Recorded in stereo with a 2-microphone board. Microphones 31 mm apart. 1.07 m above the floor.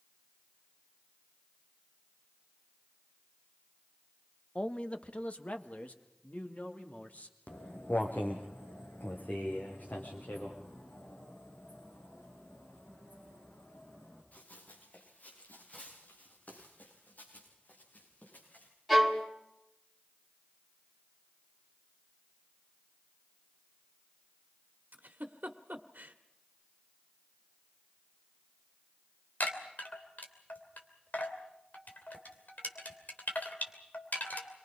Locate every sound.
4.5 s a man speaking: 30° left (ahead or behind), 1.0 m; by 7.4 s 55° left (ahead or behind), 3 m
7.5 s footsteps: 70° left (ahead or behind), 3 m; by 14.2 s 80° left, 9 m
14.3 s running footsteps: 55° left (ahead or behind), 7.5 m; by 18.7 s 60° left (ahead or behind), 9.5 m
18.9 s a violin: 5° left (ahead or behind), 2 m
24.9 s a giggle: 80° right, 1.5 m
29.4 s a chime: 70° left (ahead or behind), 3 m